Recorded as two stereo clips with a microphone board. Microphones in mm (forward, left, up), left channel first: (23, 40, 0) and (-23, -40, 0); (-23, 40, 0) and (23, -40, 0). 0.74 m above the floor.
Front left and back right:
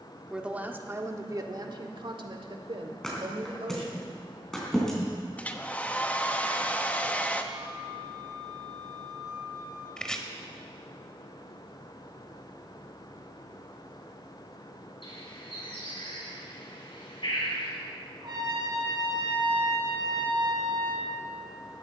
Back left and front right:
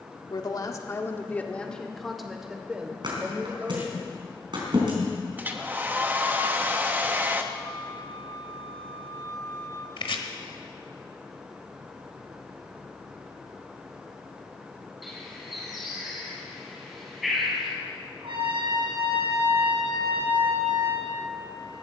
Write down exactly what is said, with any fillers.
where the last island of the Atlantean continent had been, only the ocean.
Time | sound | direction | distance
0.3 | a woman speaking | 155° left | 1.4 m
3.0 | a thud | 25° right | 4 m
5.4 | a hair dryer | 5° right | 1.0 m
7.5 | a flute | 170° right | 5.5 m
10.0 | chopping | 140° left | 1.3 m
15.0 | a bird | 30° left | 5.5 m
18.2 | a trumpet | 80° right | 5.5 m